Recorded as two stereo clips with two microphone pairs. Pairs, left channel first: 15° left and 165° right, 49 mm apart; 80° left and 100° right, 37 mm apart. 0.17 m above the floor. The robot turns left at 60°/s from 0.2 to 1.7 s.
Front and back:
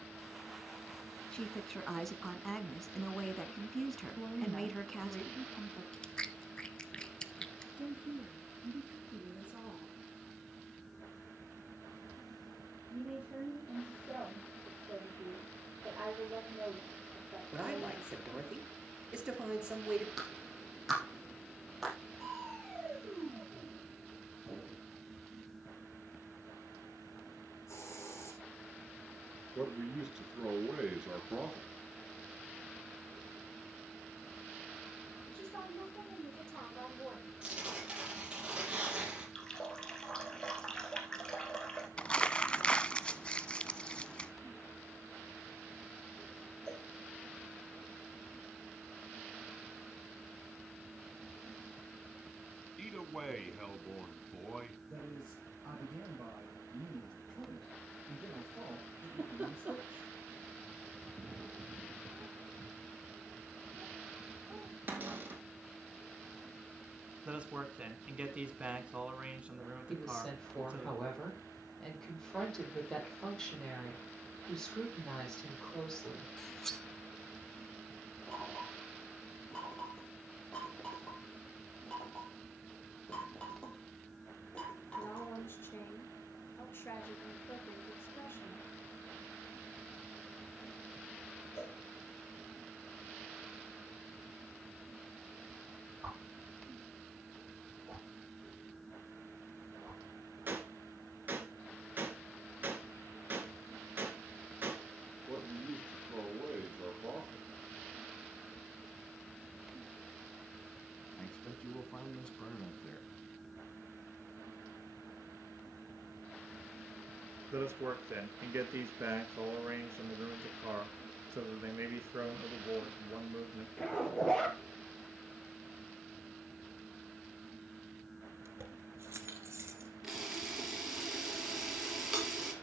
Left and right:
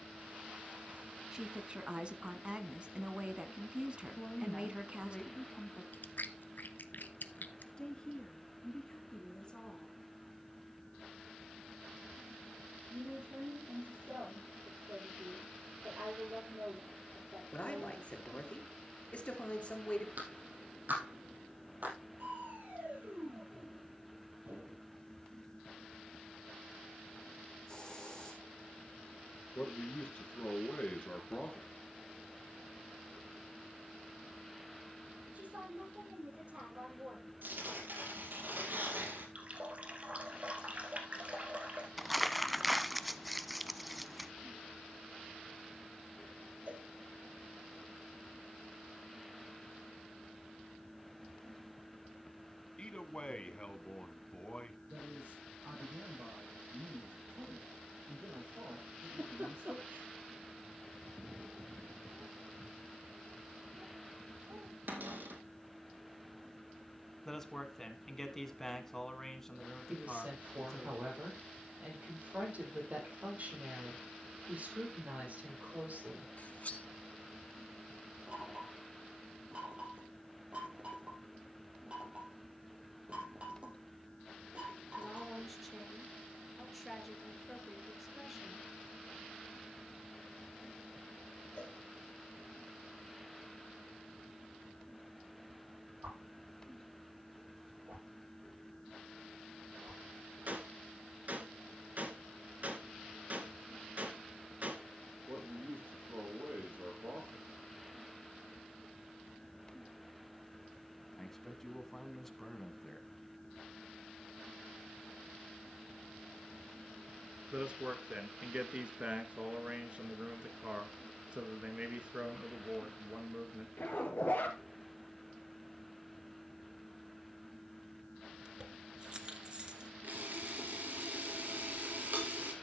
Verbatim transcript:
She fixed her eyes upon Agnes in a way that confused her Lorena, and made her cast it. Stay here and be happy with us all. You may turn me into stone, exclaimed he, but I will let no one affect What I'd like, said Dorothy, is to find some way to... What we used to throw away is our profit. She saw nothing in this attack on Warden. Eat away, hellborn boy. That is, I began by meaning total, and then I thought it would be mistakes. Let us work then, and get these bags all arranged on the rim of the car. He was sent for, however, and confronted with that functionary, who scrutinized him closely. Now one's chain, how tragic and appropriate expression. What we used to throw away is our profit. I expect you will find Miss Byrne up there. Let us work then, and get these bags all arranged on the rim of the car, so that they may be thrown overboard in one movement.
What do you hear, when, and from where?
1.3 s a woman speaking: 45° right, 1.3 m; by 5.2 s 65° right, 1.3 m
4.2 s a woman speaking: 70° left, 1.1 m
5.9 s chewing: 85° left, 0.8 m
7.8 s a woman speaking: 135° left, 2.5 m
12.9 s a woman speaking: 100° right, 6 m
17.5 s a man speaking: 125° left, 3.5 m
20.2 s a clap: 75° right, 5.5 m
22.2 s crushing: 80° right, 5 m
27.7 s a hiss: 10° left, 5 m
29.6 s a man speaking: 120° left, 2.5 m
35.3 s a woman speaking: 60° right, 8 m
37.4 s tearing paper: 95° right, 5 m
39.4 s a running tap: 60° right, 2.5 m
42.0 s crumpling: 20° right, 0.6 m
46.7 s a cowbell: 60° right, 1.5 m
52.8 s a man speaking: 95° left, 1.2 m
54.9 s a man speaking: 80° right, 7.5 m
59.0 s a giggle: 105° right, 4.5 m
60.6 s a bird: 95° right, 2 m
64.9 s a cupboard door: 115° right, 2.5 m
67.2 s a man speaking: 150° left, 2 m
69.9 s a woman speaking: 65° right, 7 m
76.4 s cutlery clinking: 95° left, 0.9 m
78.3 s knocking: 55° right, 5.5 m
85.0 s a woman speaking: 15° right, 2.5 m
91.6 s a cowbell: 30° left, 2.0 m
96.0 s a whoosh: 95° right, 6 m
100.5 s a gunshot: 125° right, 2.5 m
105.3 s a man speaking: 105° right, 4.5 m
111.2 s a man speaking: 10° left, 1.4 m
117.5 s a man speaking: 155° right, 1.9 m
123.8 s a zipper: 95° left, 2.5 m
128.4 s keys jangling: 165° right, 1.9 m
130.0 s a camera shutter: 85° right, 4.5 m